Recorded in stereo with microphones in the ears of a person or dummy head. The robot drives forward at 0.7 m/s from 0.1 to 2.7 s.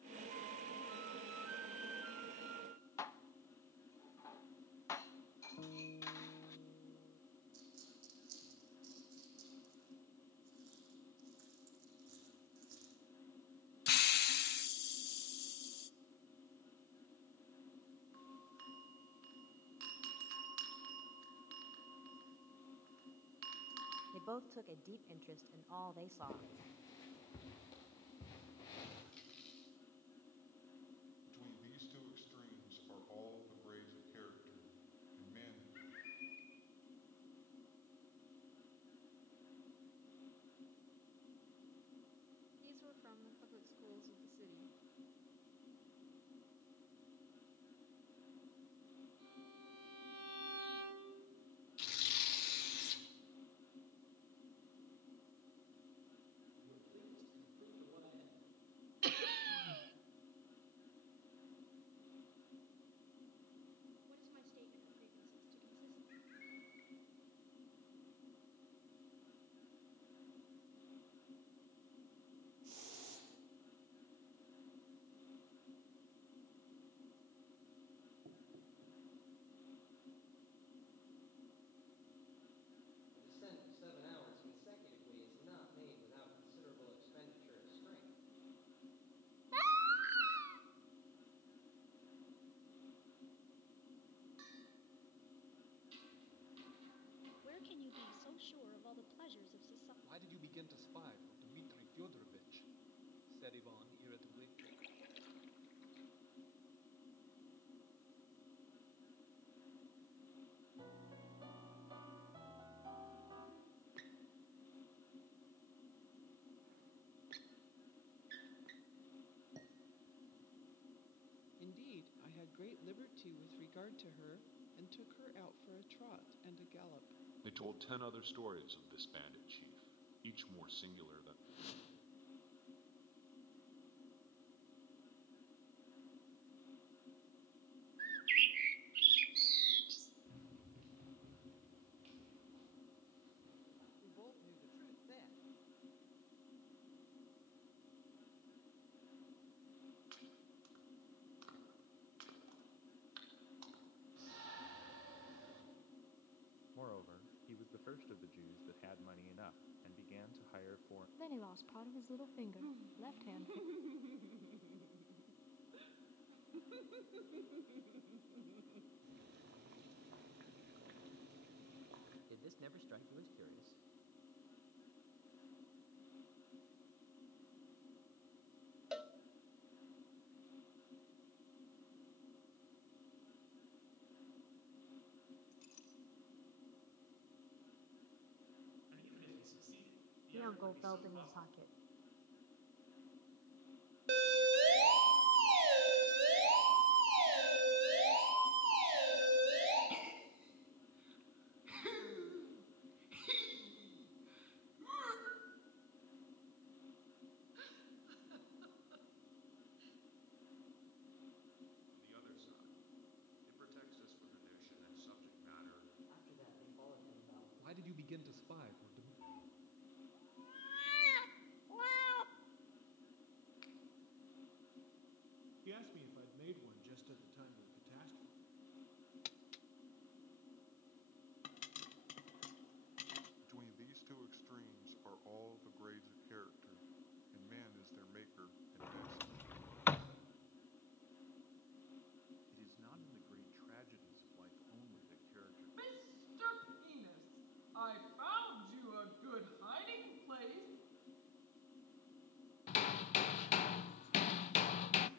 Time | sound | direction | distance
0.3 | a flute | 45° right (ahead or behind) | 1.4 m
3.0 | dishes clattering | 20° left (ahead or behind) | 0.6 m
5.6 | a guitar | 35° left (ahead or behind) | 0.7 m
7.5 | a dropped coin | 70° right (ahead or behind) | 6.5 m
13.9 | a hiss | 45° left (ahead or behind) | 0.7 m
18.1 | a doorbell | 70° right (ahead or behind) | 4.5 m
24.1 | a woman speaking | 10° right (ahead or behind) | 0.7 m
26.2 | footsteps | 20° left (ahead or behind) | 5 m
29.1 | cutlery clinking | 5° left (ahead or behind) | 8.5 m
31.3 | a man speaking | 15° left (ahead or behind) | 6 m
35.8 | a bird | 70° left (ahead or behind) | 4 m
42.6 | a woman speaking | 15° right (ahead or behind) | 1.3 m
49.2 | a violin | 30° right (ahead or behind) | 9.5 m
51.8 | tearing paper | 55° left (ahead or behind) | 3.5 m
56.6 | a man speaking | 40° right (ahead or behind) | 5 m
59.0 | laughter | 55° right (ahead or behind) | 0.7 m
64.1 | a woman speaking | 45° right (ahead or behind) | 2 m
66.1 | a bird | 55° left (ahead or behind) | 5.5 m
72.6 | a hiss | 75° right (ahead or behind) | 8 m
78.2 | knocking | 55° right (ahead or behind) | 2.0 m
83.1 | a man speaking | 20° left (ahead or behind) | 6.5 m
89.5 | a baby crying | 15° right (ahead or behind) | 1.2 m
94.4 | a bell | 80° right | 6 m
95.9 | scissors | 30° right (ahead or behind) | 10 m
97.4 | a woman speaking | 35° left (ahead or behind) | 1.3 m
100.0 | a man speaking | 20° right (ahead or behind) | 1.8 m
104.6 | a splash | 60° left (ahead or behind) | 3 m
110.8 | a piano | 20° right (ahead or behind) | 4.5 m
114.0 | a squeak | 50° right (ahead or behind) | 0.8 m
119.6 | dishes clattering | 15° right (ahead or behind) | 0.6 m
121.6 | a woman speaking | 40° left (ahead or behind) | 1.0 m
127.4 | a man speaking | 25° right (ahead or behind) | 1.1 m
131.4 | a whoosh | 30° left (ahead or behind) | 0.9 m
138.0 | a bird | 50° right (ahead or behind) | 0.8 m
140.2 | running footsteps | 50° right (ahead or behind) | 8.5 m
144.0 | a woman speaking | 20° left (ahead or behind) | 1.2 m
150.1 | chopping | 85° right | 4 m
154.2 | a shout | 75° right (ahead or behind) | 5.5 m
156.8 | a man speaking | 50° left (ahead or behind) | 0.7 m
161.2 | a woman speaking | 15° left (ahead or behind) | 1.0 m
162.6 | laughter | 30° right (ahead or behind) | 1.2 m
169.0 | boiling | 55° right (ahead or behind) | 2.5 m
172.3 | a man speaking | 90° right | 0.8 m
178.9 | a cowbell | centre (ahead or behind) | 0.7 m
185.5 | a clink | 45° left (ahead or behind) | 4.5 m
188.9 | a man speaking | 85° right | 7 m
190.3 | a woman speaking | 65° right (ahead or behind) | 0.7 m
194.1 | a siren | 55° right (ahead or behind) | 2.5 m
199.9 | a gasp | 10° right (ahead or behind) | 3 m
205.2 | a piano | 85° right | 6 m
207.6 | a giggle | 70° right (ahead or behind) | 3 m
211.9 | a man speaking | 65° right (ahead or behind) | 3.5 m
216.1 | a man speaking | 35° left (ahead or behind) | 5 m
217.6 | a man speaking | 55° right (ahead or behind) | 1.1 m
219.2 | a cat meowing | 35° left (ahead or behind) | 0.8 m
223.6 | a finger snap | 25° left (ahead or behind) | 1.3 m
225.7 | a man speaking | 55° right (ahead or behind) | 1.6 m
229.2 | crumpling | 40° left (ahead or behind) | 0.6 m
231.4 | a pop | 40° left (ahead or behind) | 0.5 m
233.4 | a man speaking | 15° right (ahead or behind) | 0.8 m
238.8 | a sliding door | 15° left (ahead or behind) | 0.6 m
242.5 | a man speaking | 10° right (ahead or behind) | 1.6 m
245.8 | a shout | 75° right (ahead or behind) | 1.8 m
252.7 | hammering | 35° left (ahead or behind) | 0.7 m